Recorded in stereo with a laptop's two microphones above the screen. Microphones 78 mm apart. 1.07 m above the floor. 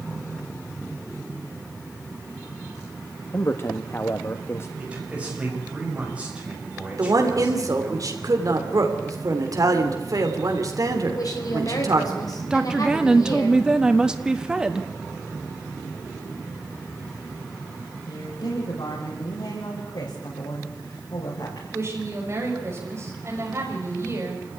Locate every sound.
3.3 s a man speaking: 35° left (ahead or behind), 1.1 m
4.8 s a man speaking: 15° right (ahead or behind), 6.5 m
7.0 s a woman speaking: 55° right (ahead or behind), 3 m
11.2 s a woman speaking: 60° left (ahead or behind), 4 m
12.5 s a woman speaking: 10° right (ahead or behind), 1.4 m
18.1 s a woman speaking: 75° left (ahead or behind), 6 m
21.7 s a woman speaking: 40° right (ahead or behind), 5.5 m